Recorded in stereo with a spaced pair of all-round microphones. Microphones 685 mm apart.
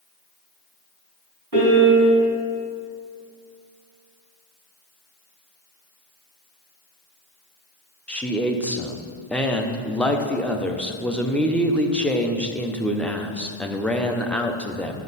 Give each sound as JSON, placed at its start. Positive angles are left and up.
{"t": 1.5, "sound": "a piano", "side_deg": 30, "distance_m": 3.5}
{"t": 8.1, "sound": "a man speaking", "side_deg": 0, "distance_m": 0.6}